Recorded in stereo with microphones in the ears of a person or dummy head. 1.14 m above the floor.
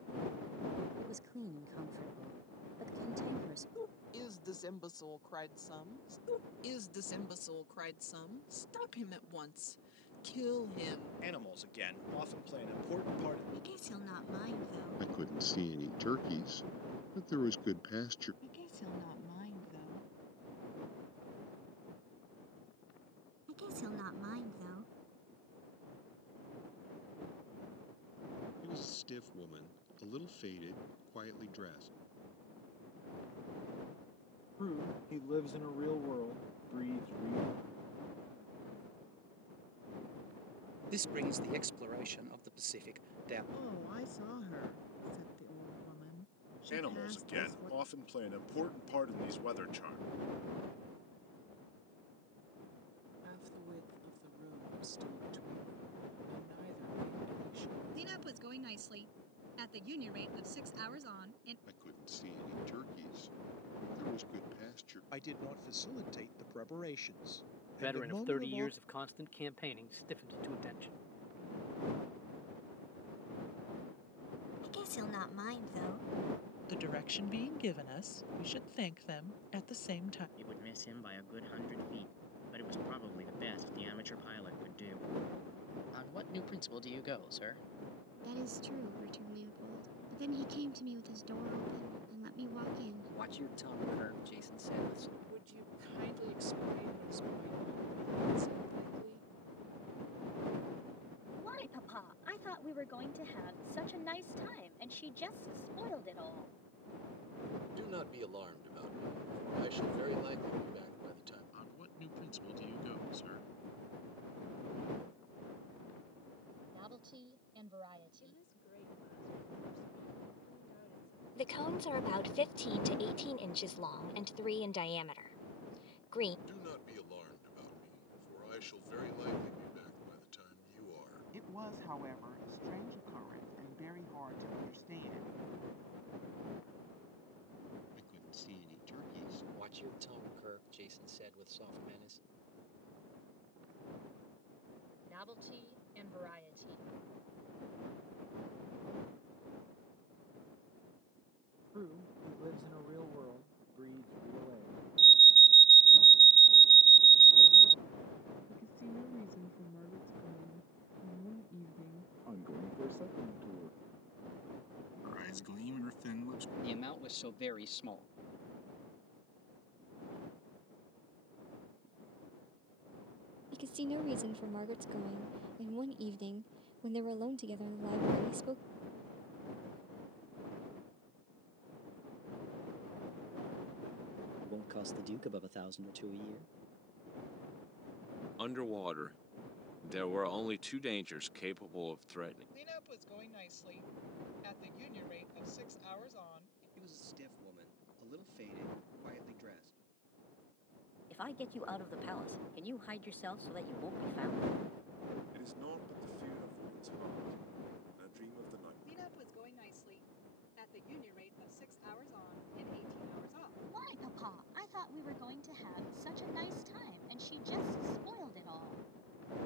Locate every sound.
1.0 s a woman speaking: 10° right (ahead or behind)
3.8 s a woman speaking: 20° left (ahead or behind)
6.3 s a woman speaking: 70° left (ahead or behind)
11.2 s a man speaking: 50° left (ahead or behind)
13.5 s a woman speaking: 55° left (ahead or behind)
15.0 s a man speaking: 20° left (ahead or behind)
18.4 s a woman speaking: 45° left (ahead or behind)
23.5 s a woman speaking: 65° right (ahead or behind)
28.6 s a man speaking: 30° left (ahead or behind)
34.6 s a man speaking: 35° left (ahead or behind)
40.9 s a man speaking: 35° right (ahead or behind)
43.5 s a woman speaking: 85° left
46.7 s a man speaking: 80° left
53.2 s a woman speaking: 50° right (ahead or behind)
58.0 s a woman speaking: 65° right (ahead or behind)
61.7 s a man speaking: 60° left (ahead or behind)
65.1 s a man speaking: 15° left (ahead or behind)
67.8 s a man speaking: 15° left (ahead or behind)
74.6 s a woman speaking: 80° left
76.7 s a woman speaking: 50° left (ahead or behind)
80.4 s a man speaking: 10° left (ahead or behind)
85.9 s a man speaking: 25° left (ahead or behind)
88.2 s a woman speaking: 60° right (ahead or behind)
93.1 s a man speaking: 60° left (ahead or behind)
95.2 s a woman speaking: 85° right
101.4 s a woman speaking: 10° left (ahead or behind)
107.8 s a man speaking: 25° right (ahead or behind)
111.5 s a man speaking: 35° left (ahead or behind)
116.7 s a woman speaking: 30° right (ahead or behind)
118.2 s a woman speaking: 60° left (ahead or behind)
121.3 s a woman speaking: 25° left (ahead or behind)
126.5 s a man speaking: 80° left
131.3 s a woman speaking: 20° right (ahead or behind)
137.9 s a man speaking: 35° left (ahead or behind)
139.5 s a man speaking: 45° right (ahead or behind)
145.1 s a woman speaking: 15° right (ahead or behind)
151.7 s a man speaking: 15° right (ahead or behind)
155.0 s an alarm: 35° right (ahead or behind)
158.5 s a woman speaking: 10° left (ahead or behind)
162.2 s a man speaking: 5° right (ahead or behind)
165.0 s a man speaking: 90° left
166.6 s a man speaking: 30° left (ahead or behind)
173.5 s a woman speaking: 20° right (ahead or behind)
184.4 s a man speaking: 35° right (ahead or behind)
188.4 s a man speaking: centre (ahead or behind)
192.5 s a woman speaking: 35° left (ahead or behind)
196.8 s a man speaking: 60° right (ahead or behind)
201.1 s a woman speaking: 15° left (ahead or behind)
205.3 s a man speaking: 85° right
208.8 s a woman speaking: 50° left (ahead or behind)
213.7 s a woman speaking: 25° right (ahead or behind)